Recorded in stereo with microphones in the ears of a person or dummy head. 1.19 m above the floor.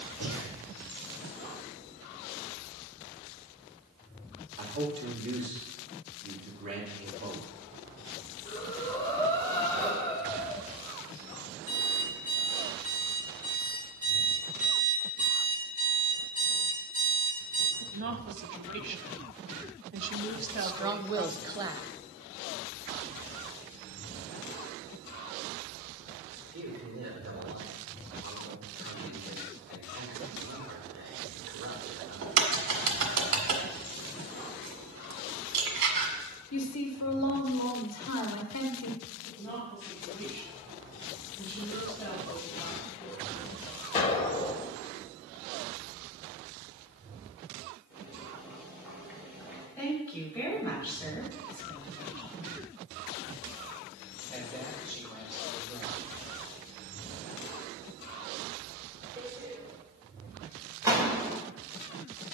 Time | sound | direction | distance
0.2 | breathing | 50° right (ahead or behind) | 2.5 m
4.6 | a man speaking | 55° right (ahead or behind) | 2.5 m
8.4 | breathing | 15° left (ahead or behind) | 2.5 m
11.7 | an alarm clock | 20° right (ahead or behind) | 4 m
17.8 | a woman speaking | 65° right (ahead or behind) | 1.0 m
20.6 | a woman speaking | 25° right (ahead or behind) | 0.6 m
26.5 | a man speaking | 70° right (ahead or behind) | 3 m
32.2 | a crack | 75° right (ahead or behind) | 1.9 m
36.5 | a woman speaking | 85° left | 0.9 m
39.2 | a woman speaking | 5° left (ahead or behind) | 5 m
44.0 | an explosion | 30° left (ahead or behind) | 0.8 m
47.9 | boiling | 5° right (ahead or behind) | 4 m
49.8 | a woman speaking | 15° left (ahead or behind) | 5 m
54.3 | a man speaking | centre (ahead or behind) | 4 m
59.2 | a door slam | 25° right (ahead or behind) | 3 m